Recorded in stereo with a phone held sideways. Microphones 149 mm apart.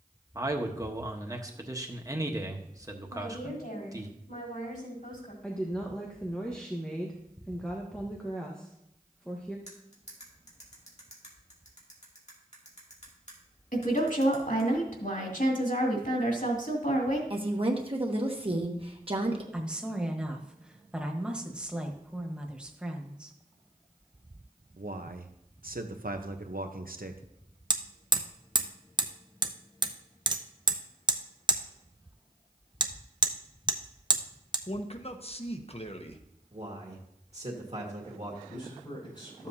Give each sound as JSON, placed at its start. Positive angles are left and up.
{"t": 0.3, "sound": "a man speaking", "side_deg": -25, "distance_m": 1.1}
{"t": 3.1, "sound": "a woman speaking", "side_deg": 85, "distance_m": 4.5}
{"t": 5.4, "sound": "a woman speaking", "side_deg": 5, "distance_m": 1.2}
{"t": 9.7, "sound": "cutlery clinking", "side_deg": 50, "distance_m": 2.5}
{"t": 13.7, "sound": "a woman speaking", "side_deg": 65, "distance_m": 2.5}
{"t": 17.3, "sound": "a woman speaking", "side_deg": -40, "distance_m": 1.0}
{"t": 19.5, "sound": "a woman speaking", "side_deg": -5, "distance_m": 1.3}
{"t": 24.8, "sound": "a man speaking", "side_deg": -80, "distance_m": 0.9}
{"t": 27.7, "sound": "hammering", "side_deg": -30, "distance_m": 0.7}
{"t": 34.7, "sound": "a man speaking", "side_deg": 45, "distance_m": 0.9}
{"t": 36.5, "sound": "a man speaking", "side_deg": -50, "distance_m": 1.7}
{"t": 38.5, "sound": "a man speaking", "side_deg": 35, "distance_m": 6.0}